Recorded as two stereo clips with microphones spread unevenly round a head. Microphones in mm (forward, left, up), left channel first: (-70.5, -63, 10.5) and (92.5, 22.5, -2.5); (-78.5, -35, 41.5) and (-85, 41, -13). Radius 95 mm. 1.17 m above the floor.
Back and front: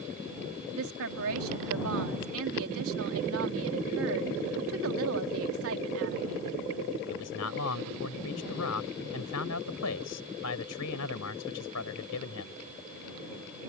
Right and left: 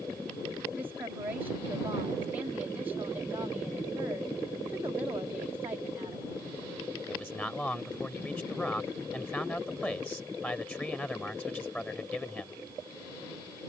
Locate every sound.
0.7 s a woman speaking: 25° left
7.1 s a man speaking: 155° right